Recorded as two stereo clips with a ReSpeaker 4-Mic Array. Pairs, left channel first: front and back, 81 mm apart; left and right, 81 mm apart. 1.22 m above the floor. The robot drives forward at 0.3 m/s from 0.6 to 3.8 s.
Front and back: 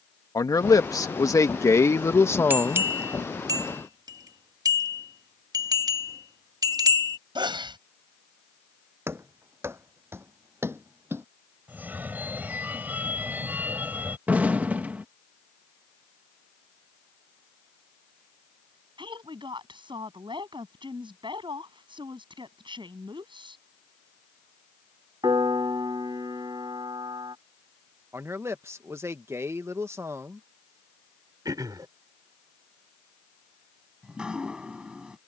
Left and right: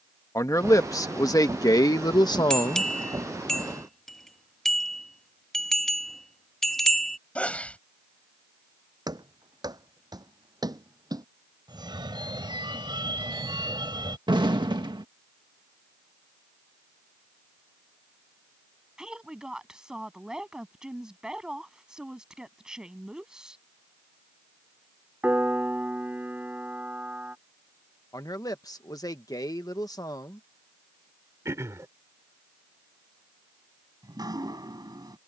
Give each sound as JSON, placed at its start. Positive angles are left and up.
{"t": 0.3, "sound": "a man speaking", "azimuth_deg": 45}
{"t": 2.5, "sound": "a bell", "azimuth_deg": 165}
{"t": 7.3, "sound": "a sneeze", "azimuth_deg": 165}
{"t": 9.1, "sound": "running footsteps", "azimuth_deg": -120}
{"t": 11.7, "sound": "a phone ringing", "azimuth_deg": -110}
{"t": 14.3, "sound": "an explosion", "azimuth_deg": -110}
{"t": 19.0, "sound": "a woman speaking", "azimuth_deg": -170}
{"t": 25.2, "sound": "a piano", "azimuth_deg": -160}
{"t": 28.1, "sound": "a man speaking", "azimuth_deg": 125}
{"t": 31.4, "sound": "throat clearing", "azimuth_deg": -140}
{"t": 34.0, "sound": "dripping", "azimuth_deg": -100}